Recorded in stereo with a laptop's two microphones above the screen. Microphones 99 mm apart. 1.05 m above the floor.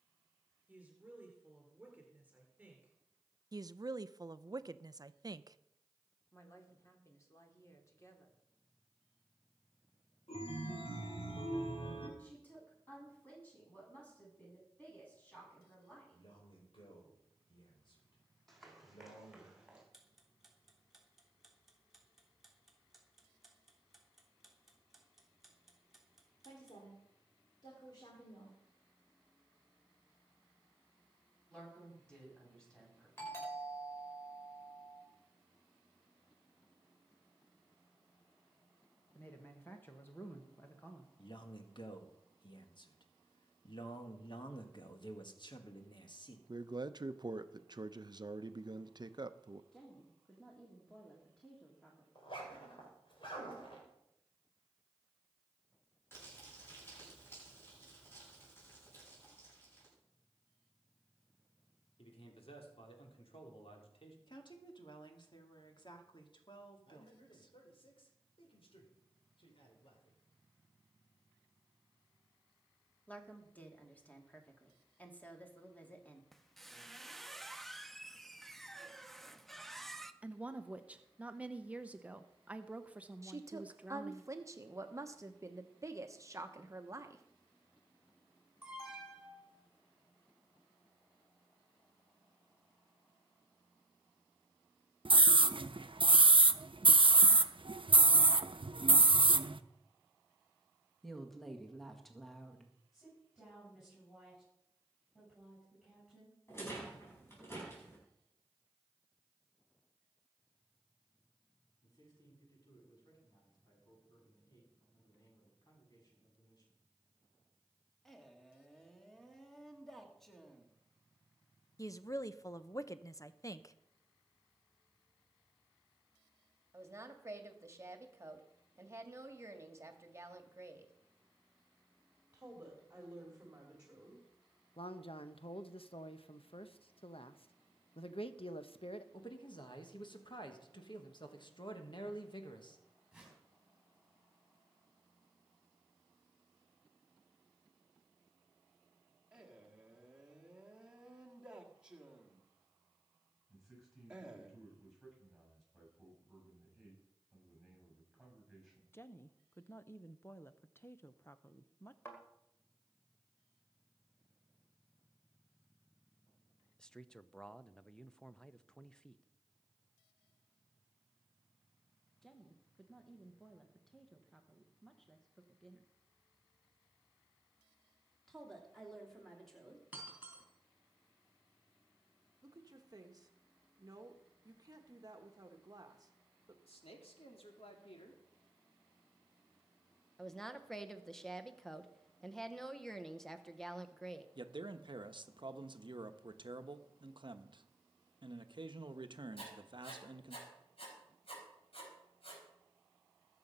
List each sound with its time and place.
0.7 s a woman speaking: 15° right (ahead or behind), 3.5 m
3.5 s a woman speaking: 40° right (ahead or behind), 0.5 m
6.3 s a woman speaking: 30° left (ahead or behind), 3 m
10.3 s a chime: 85° left, 2.5 m
12.2 s a woman speaking: 15° left (ahead or behind), 8 m
16.1 s a man speaking: 55° left (ahead or behind), 4 m
18.5 s running footsteps: 5° left (ahead or behind), 3.5 m; by 19.8 s 10° right (ahead or behind), 5.5 m
19.9 s ticking: centre (ahead or behind), 3.5 m
26.4 s a woman speaking: 45° left (ahead or behind), 2.5 m
31.5 s a woman speaking: 10° left (ahead or behind), 8 m
33.2 s a doorbell: 25° left (ahead or behind), 5.5 m
39.1 s a man speaking: 20° left (ahead or behind), 1.0 m
41.2 s a man speaking: 50° left (ahead or behind), 1.4 m
46.5 s a man speaking: 45° right (ahead or behind), 0.7 m
49.7 s a woman speaking: 10° left (ahead or behind), 2 m
52.1 s a zipper: 60° left (ahead or behind), 4 m
56.1 s crumpling: 25° left (ahead or behind), 7 m
62.0 s a man speaking: 75° left (ahead or behind), 3 m
64.3 s a woman speaking: 50° left (ahead or behind), 2.5 m
66.8 s a man speaking: 65° left (ahead or behind), 4.5 m
73.1 s a woman speaking: 15° left (ahead or behind), 2.5 m
76.3 s a squeak: centre (ahead or behind), 0.8 m
80.2 s a woman speaking: 15° right (ahead or behind), 0.8 m
83.2 s a woman speaking: 30° right (ahead or behind), 1.0 m
88.6 s an alarm: 5° right (ahead or behind), 6 m
95.0 s a scream: 60° right (ahead or behind), 0.9 m
101.0 s a woman speaking: centre (ahead or behind), 1.7 m
102.9 s a woman speaking: centre (ahead or behind), 10 m
106.5 s a rattle: 25° left (ahead or behind), 6 m
111.8 s a man speaking: 40° left (ahead or behind), 7.5 m
118.0 s a man speaking: 5° left (ahead or behind), 1.6 m
121.8 s a woman speaking: 35° left (ahead or behind), 0.7 m
126.7 s a woman speaking: 30° right (ahead or behind), 2.0 m
132.3 s a woman speaking: 15° right (ahead or behind), 2.5 m
134.8 s a man speaking: 70° left (ahead or behind), 0.8 m
139.1 s a man speaking: 55° left (ahead or behind), 1.4 m
143.1 s a whoosh: 5° right (ahead or behind), 4 m
149.3 s a man speaking: 10° right (ahead or behind), 1.8 m
153.5 s a man speaking: centre (ahead or behind), 9 m
158.9 s a woman speaking: 25° left (ahead or behind), 0.6 m
162.1 s a thud: 25° left (ahead or behind), 1.8 m
166.8 s a man speaking: 10° left (ahead or behind), 0.8 m
172.2 s a woman speaking: 5° left (ahead or behind), 0.9 m
178.3 s a woman speaking: 5° left (ahead or behind), 2.5 m
179.9 s breaking glass: 15° right (ahead or behind), 4 m
182.4 s a woman speaking: 40° right (ahead or behind), 1.2 m
186.7 s a man speaking: 75° left (ahead or behind), 2.5 m
190.2 s a woman speaking: 5° left (ahead or behind), 0.8 m
194.3 s a man speaking: 55° right (ahead or behind), 1.0 m
199.4 s writing: 70° left (ahead or behind), 5 m